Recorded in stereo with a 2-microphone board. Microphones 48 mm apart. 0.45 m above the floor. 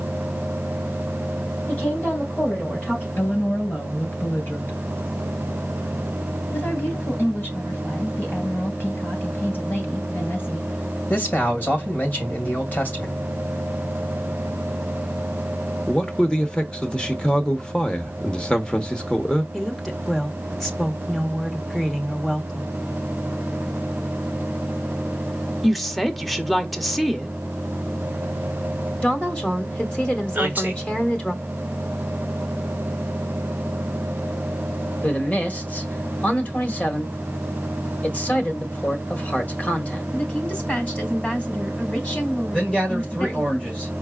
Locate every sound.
1.7 s a woman speaking: 40° left (ahead or behind), 2.5 m
3.2 s a woman speaking: 50° left (ahead or behind), 2.5 m
6.5 s a woman speaking: 45° left (ahead or behind), 2.5 m
11.1 s a man speaking: 40° left (ahead or behind), 1.9 m
15.9 s a man speaking: 20° left (ahead or behind), 0.9 m
19.5 s a woman speaking: 5° left (ahead or behind), 1.1 m
25.6 s a woman speaking: centre (ahead or behind), 0.8 m
29.0 s a woman speaking: 25° left (ahead or behind), 1.2 m
30.3 s a man speaking: 30° right (ahead or behind), 1.3 m
35.0 s a man speaking: 30° left (ahead or behind), 1.5 m
40.1 s a woman speaking: 25° left (ahead or behind), 3 m
42.5 s a man speaking: 15° left (ahead or behind), 1.4 m